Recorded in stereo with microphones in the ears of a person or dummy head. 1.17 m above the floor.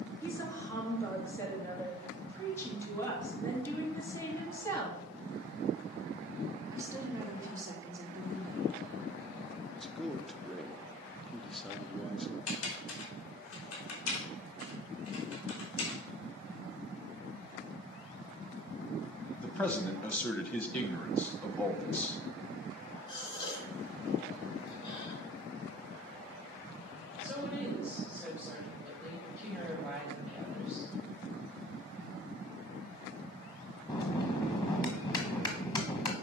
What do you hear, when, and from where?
0.2 s a woman speaking: 15° left (ahead or behind), 2.5 m
6.7 s a woman speaking: 15° right (ahead or behind), 2.5 m
9.8 s a man speaking: centre (ahead or behind), 0.5 m
12.5 s typing on a keyboard: 85° left, 3.5 m
19.4 s a man speaking: 5° left (ahead or behind), 0.7 m
23.1 s a gasp: 30° left (ahead or behind), 4 m
27.2 s a woman speaking: centre (ahead or behind), 4.5 m
33.9 s a bell: 20° left (ahead or behind), 0.9 m